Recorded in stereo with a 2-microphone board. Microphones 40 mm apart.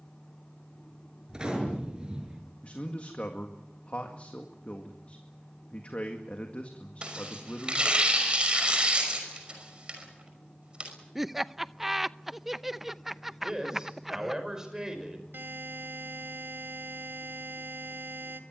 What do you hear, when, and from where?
1.3 s a gunshot: 20° right (ahead or behind), 6 m
2.6 s a man speaking: 40° left (ahead or behind), 2.0 m
7.0 s tearing paper: 25° right (ahead or behind), 5.5 m
11.2 s laughter: 5° right (ahead or behind), 0.6 m
13.4 s a man speaking: 15° right (ahead or behind), 5.5 m
15.3 s a buzzer: 65° right (ahead or behind), 2.5 m